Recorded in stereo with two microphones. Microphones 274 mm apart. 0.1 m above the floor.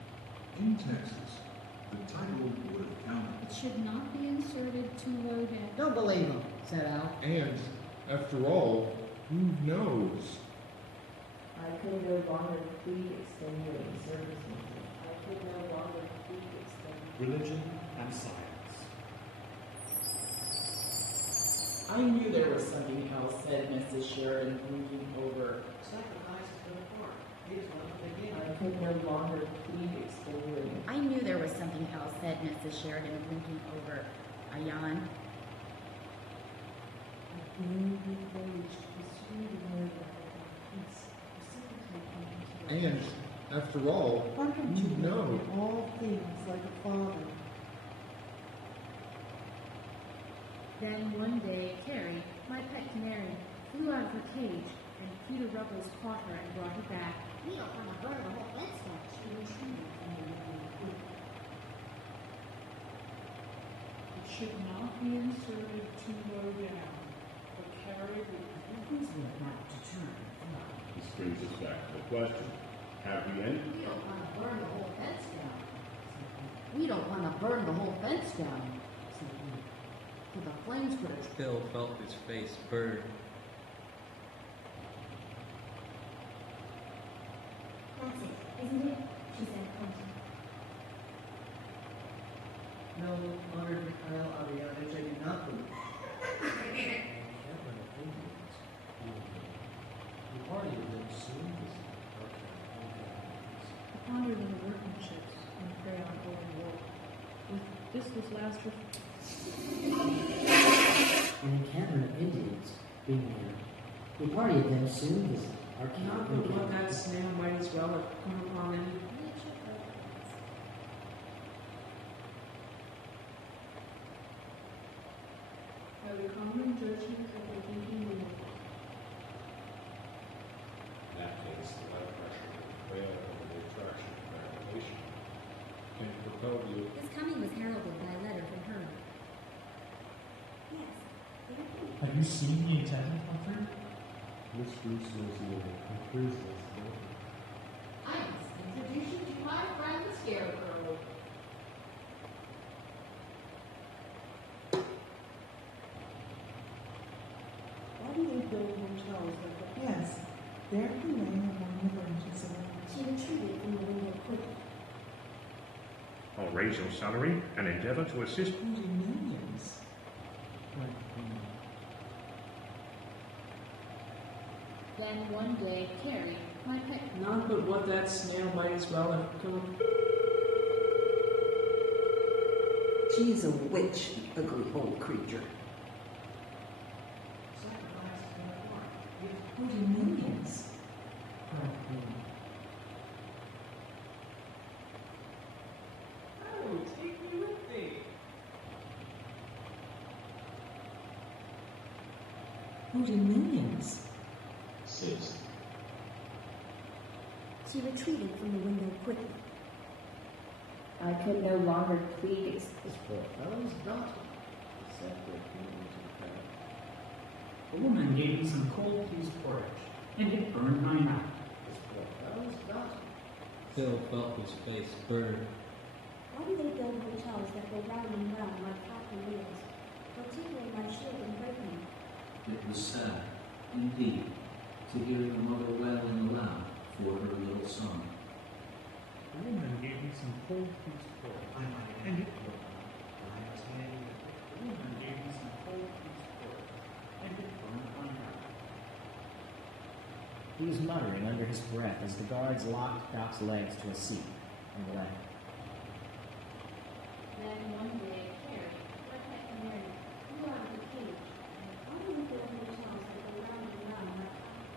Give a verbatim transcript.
In Texas, the title would have counted. It should not be inserted too low down. Don't believe him, said Al. And, after all, who knows? I could no longer plead extenuating circumstances. I could no longer plead extenuating. Religion and science. I knew there was something else, said Missus Sheridan, blinking over. Sacrifices for the poor. Here's one again. I could no longer plead extenuating. I knew there was something else, said Missus Sheridan, blinking over. I yawned. I gained the age to pursue the word of peace. And, after all, you know all things like a father. Then one day, Carrie, my pet canary, flew out of her cage, and Peter Ruggles caught her and brought her back. Neil, on a bird, a whole fence one. She retreated from the living coop. It should not be inserted too low down, but Carrie would who's the about to turn. This brings us back to the question. Have we any? We don't want to burn the whole fence down. We don't want to burn the whole fence down. For the flames could have. Phil felt his face burn. That's it, isn't it? She said, pointing. No, honored Mikhail Aryadovich, I do not believe. The party will soon the pondered in the workmanships and the crayon golden wool. This was last for an encampment of Indians being here. The party of them soon visit our camp. Well, that snail might as well have come upon any. By the common judgment of the thinking woman. In that case, the light pressure will prevail over the attraction of gravitation and propel you. His coming was heralded by a letter from her. Yes. Have you seen the attendant, Humphrey? Miss Bruce knows the other. Humphrey's was the I must introduce you to my friend the Scarecrow. Why do they build hotels like that? Yes, there he lay among the branches of it. She retreated from the window quickly. I'll raise your salary and endeavour to assist. Millions. Then one day, Carrie, my pet. Not but what that snail might as well have come. She's a witch, ugly old creature. Who do millions? Oh, take me with me. Who do millions? Six. She retreated from the window quickly. I could no longer plead. This poor fellow's daughter. The woman gave me some cold peas porridge, and it burned my mouth. This poor fellow's daughter. Phil felt his face burn. Why do they build hotels that go round and round like happy wheels, particularly my shield and breaking? It was sad, indeed, to hear the mother wailing aloud for her little son. The woman gave me some cold peas porridge, and it burned my mouth. The woman gave me some cold peas porridge, and it burned my mouth. He was muttering under his breath as the guards locked Doc's legs to a seat and left. Then one day, Carrie, my pet canary, flew out of the cage, and all of the building hotels that go round and round like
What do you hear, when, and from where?
0.6 s a man speaking: 65° left (ahead or behind), 2.5 m; by 3.3 s 75° left (ahead or behind), 4.5 m
3.4 s a woman speaking: 25° left (ahead or behind), 1.3 m
5.8 s a man speaking: 15° left (ahead or behind), 1.2 m
7.2 s a man speaking: 25° right (ahead or behind), 1.3 m
11.6 s a woman speaking: 35° left (ahead or behind), 2.5 m
15.0 s a woman speaking: 40° left (ahead or behind), 3 m
17.2 s a man speaking: 30° left (ahead or behind), 1.8 m
19.8 s a chime: 30° right (ahead or behind), 2.5 m
21.9 s a woman speaking: 45° right (ahead or behind), 3 m
25.8 s a man speaking: 60° left (ahead or behind), 4.5 m
28.3 s a woman speaking: 25° left (ahead or behind), 4 m
30.9 s a woman speaking: 5° right (ahead or behind), 1.1 m
37.3 s a woman speaking: 5° left (ahead or behind), 5 m
42.7 s a man speaking: 20° right (ahead or behind), 1.3 m
44.4 s a woman speaking: 20° left (ahead or behind), 2 m
50.8 s a woman speaking: 10° left (ahead or behind), 1.2 m
57.4 s a woman speaking: 20° right (ahead or behind), 1.3 m
59.1 s a woman speaking: 70° right (ahead or behind), 4 m
64.2 s a woman speaking: 25° right (ahead or behind), 2.5 m
68.5 s a woman speaking: 60° left (ahead or behind), 2.5 m
71.0 s a man speaking: 35° left (ahead or behind), 1.7 m
73.7 s a woman speaking: 40° right (ahead or behind), 4 m
76.7 s a woman speaking: 15° left (ahead or behind), 1.2 m
81.4 s a man speaking: 5° right (ahead or behind), 1.1 m
88.0 s a woman speaking: 10° right (ahead or behind), 6 m
93.0 s a man speaking: 5° right (ahead or behind), 5.5 m
95.7 s laughter: 10° left (ahead or behind), 3.5 m
97.1 s a man speaking: centre (ahead or behind), 4 m
103.9 s a woman speaking: 25° right (ahead or behind), 1.6 m
108.9 s a toilet flushing: 30° right (ahead or behind), 0.5 m
111.4 s a man speaking: 30° right (ahead or behind), 2.0 m
116.0 s a woman speaking: 45° right (ahead or behind), 2 m
119.1 s a woman speaking: 50° right (ahead or behind), 3 m
126.0 s a woman speaking: 40° right (ahead or behind), 5 m
131.1 s a man speaking: 45° left (ahead or behind), 2.5 m
137.0 s a woman speaking: 35° right (ahead or behind), 1.6 m
140.7 s a woman speaking: 60° right (ahead or behind), 3 m
142.0 s a man speaking: 15° left (ahead or behind), 2 m
144.5 s a man speaking: 25° left (ahead or behind), 1.5 m
148.0 s a woman speaking: 60° left (ahead or behind), 3.5 m
154.7 s a snare drum: 15° right (ahead or behind), 0.8 m
158.0 s a woman speaking: 20° left (ahead or behind), 3 m
159.8 s a woman speaking: 15° left (ahead or behind), 2.5 m
162.9 s a woman speaking: 25° left (ahead or behind), 5 m
166.4 s a man speaking: centre (ahead or behind), 1.3 m
168.6 s a woman speaking: 20° left (ahead or behind), 1.8 m
175.0 s a woman speaking: 15° right (ahead or behind), 1.7 m
177.1 s a woman speaking: 20° right (ahead or behind), 1.7 m
179.8 s a ringtone: 30° left (ahead or behind), 0.5 m
183.1 s a woman speaking: 5° left (ahead or behind), 2 m
187.5 s a man speaking: 70° right (ahead or behind), 3.5 m
189.6 s a woman speaking: 60° right (ahead or behind), 3 m
196.4 s a woman speaking: 25° right (ahead or behind), 3.5 m
202.9 s a woman speaking: 20° left (ahead or behind), 1.1 m
204.9 s a man speaking: 60° left (ahead or behind), 3.5 m
207.7 s a woman speaking: 10° right (ahead or behind), 1.2 m
211.0 s a woman speaking: 25° left (ahead or behind), 1.8 m
212.8 s a man speaking: 20° right (ahead or behind), 1.2 m
217.7 s a man speaking: 65° right (ahead or behind), 4 m
221.7 s a man speaking: 45° left (ahead or behind), 3 m
223.8 s a man speaking: 20° right (ahead or behind), 1.1 m
226.3 s a woman speaking: 10° left (ahead or behind), 2.5 m
232.5 s a man speaking: 65° left (ahead or behind), 4.5 m
239.3 s a man speaking: 35° left (ahead or behind), 1.3 m
241.5 s a man speaking: 70° right (ahead or behind), 4 m
244.5 s a man speaking: 15° left (ahead or behind), 2.5 m
250.6 s a man speaking: 15° right (ahead or behind), 1.7 m
257.4 s a woman speaking: 10° right (ahead or behind), 4 m
261.9 s a woman speaking: 60° right (ahead or behind), 2.5 m